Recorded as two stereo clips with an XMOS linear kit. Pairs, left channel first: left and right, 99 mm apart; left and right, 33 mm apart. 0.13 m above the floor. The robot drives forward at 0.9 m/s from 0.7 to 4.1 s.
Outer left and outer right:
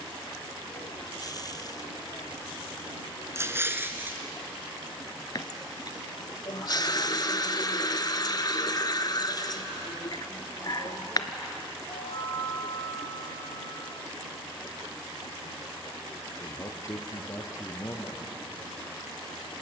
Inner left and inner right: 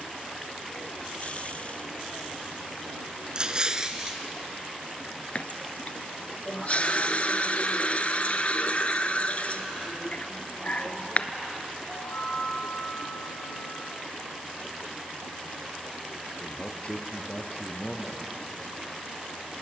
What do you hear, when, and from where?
3.4 s an explosion: 30° right (ahead or behind), 1.2 m; by 4.2 s 20° right (ahead or behind), 1.6 m
5.3 s a running tap: 45° left (ahead or behind), 1.2 m
11.9 s a chime: 65° left (ahead or behind), 3 m
16.4 s a man speaking: 35° left (ahead or behind), 2.5 m